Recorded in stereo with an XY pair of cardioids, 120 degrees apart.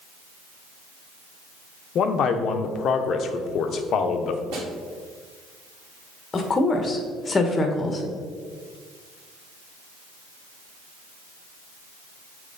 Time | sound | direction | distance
1.9 | a man speaking | 55° left | 0.9 m
4.5 | a snare drum | 65° right | 1.7 m
6.3 | a woman speaking | 30° left | 1.3 m